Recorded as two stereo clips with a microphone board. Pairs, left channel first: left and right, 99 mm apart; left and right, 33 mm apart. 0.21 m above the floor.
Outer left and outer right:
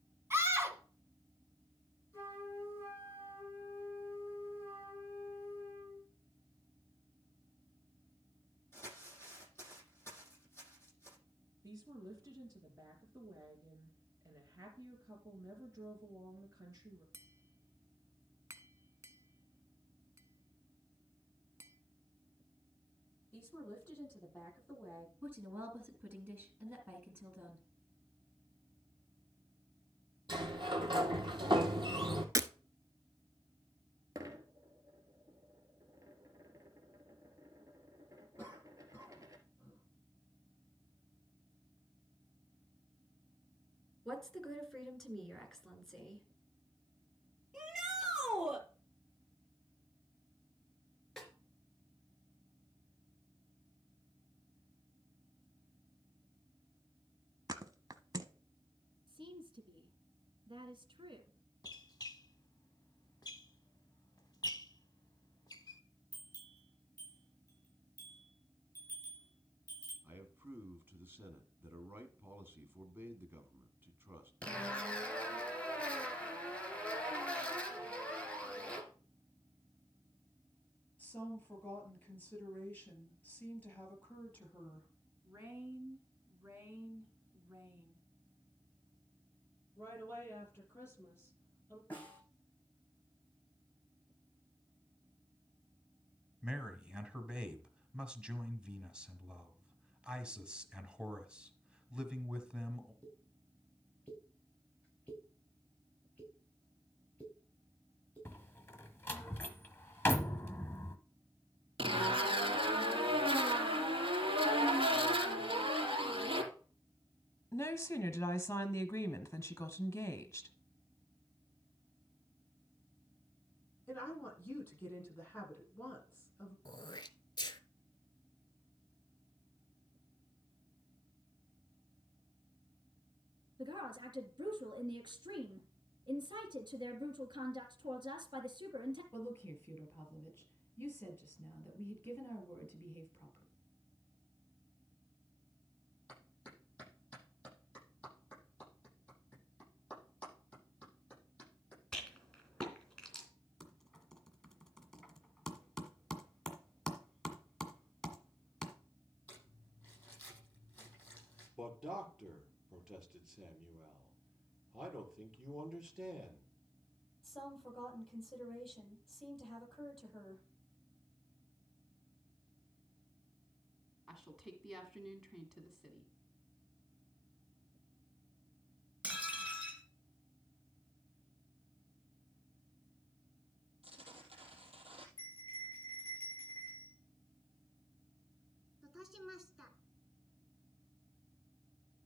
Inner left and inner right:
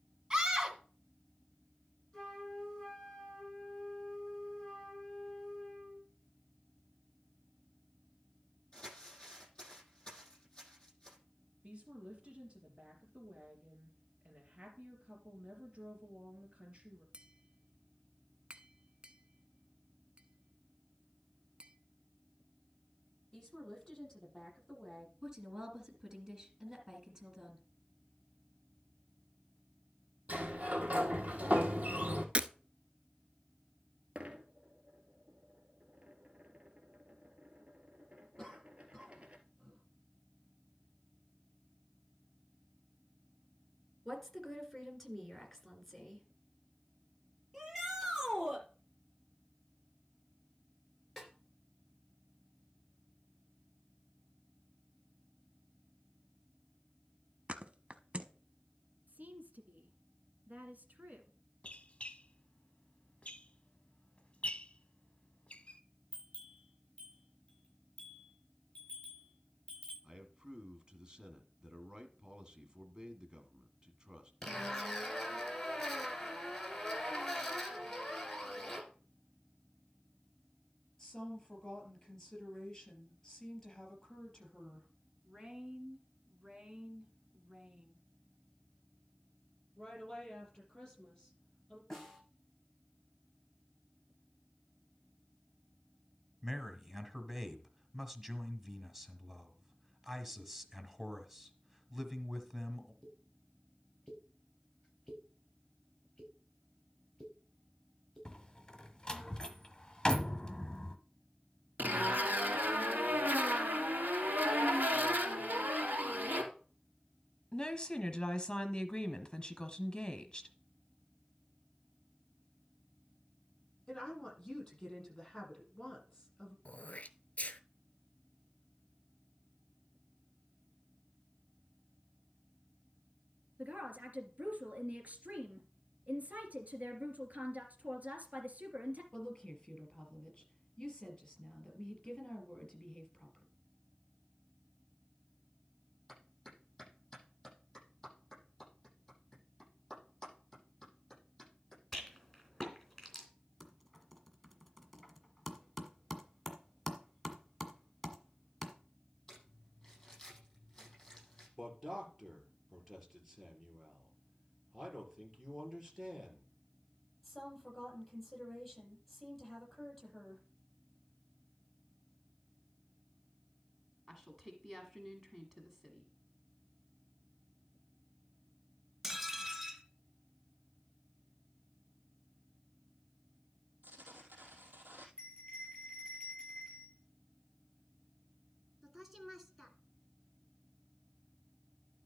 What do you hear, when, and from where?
0.3 s a scream: 25° right (ahead or behind), 1.9 m
2.1 s a flute: 20° left (ahead or behind), 7.5 m
8.7 s crumpling: 25° left (ahead or behind), 9 m
11.6 s a woman speaking: 25° right (ahead or behind), 3 m
17.1 s tapping: 30° right (ahead or behind), 0.7 m
23.3 s a woman speaking: 20° left (ahead or behind), 7.5 m
25.2 s a woman speaking: 20° right (ahead or behind), 2 m
30.3 s a sliding door: 50° right (ahead or behind), 1.6 m
32.4 s breaking glass: 35° right (ahead or behind), 0.7 m
34.1 s a dropped coin: 35° right (ahead or behind), 1.7 m
38.4 s a cough: 20° left (ahead or behind), 8 m
44.0 s a woman speaking: 5° left (ahead or behind), 3 m
47.5 s a shout: 5° right (ahead or behind), 5.5 m
51.2 s a snare drum: 5° left (ahead or behind), 3 m
57.5 s a thud: 40° right (ahead or behind), 0.7 m
59.1 s a woman speaking: 60° right (ahead or behind), 2 m
61.6 s a squeak: 40° left (ahead or behind), 0.5 m
66.1 s a bell: 30° left (ahead or behind), 4.5 m
70.0 s a man speaking: 25° right (ahead or behind), 1.7 m
74.4 s a zipper: 10° left (ahead or behind), 2.5 m
81.0 s a woman speaking: 15° left (ahead or behind), 4 m
85.2 s a woman speaking: 20° right (ahead or behind), 2.5 m
89.8 s a woman speaking: 25° left (ahead or behind), 6.5 m
91.9 s a snare drum: 15° left (ahead or behind), 7 m
96.4 s a man speaking: 10° right (ahead or behind), 1.4 m
103.0 s a pop: 15° left (ahead or behind), 4.5 m
108.2 s a door slam: 25° left (ahead or behind), 1.1 m
111.8 s a zipper: 65° right (ahead or behind), 3 m
117.5 s a woman speaking: 30° left (ahead or behind), 1.1 m
123.9 s a woman speaking: 20° left (ahead or behind), 6.5 m
126.7 s throat clearing: 50° left (ahead or behind), 0.6 m
133.6 s a woman speaking: 50° right (ahead or behind), 3 m
139.1 s a woman speaking: 20° left (ahead or behind), 4 m
146.1 s a clap: 15° left (ahead or behind), 8 m
151.9 s a rattle: 10° left (ahead or behind), 3 m
153.6 s typing on a keyboard: 5° left (ahead or behind), 1.6 m
159.3 s crumpling: 15° left (ahead or behind), 7 m
161.6 s a man speaking: 5° right (ahead or behind), 3.5 m
167.2 s a woman speaking: 5° left (ahead or behind), 7.5 m
174.1 s a woman speaking: 5° right (ahead or behind), 1.5 m
179.0 s dishes clattering: 15° right (ahead or behind), 1.8 m
183.8 s tearing paper: 80° right, 3 m
185.2 s a bell: 30° left (ahead or behind), 4.5 m
188.8 s a woman speaking: 5° right (ahead or behind), 2 m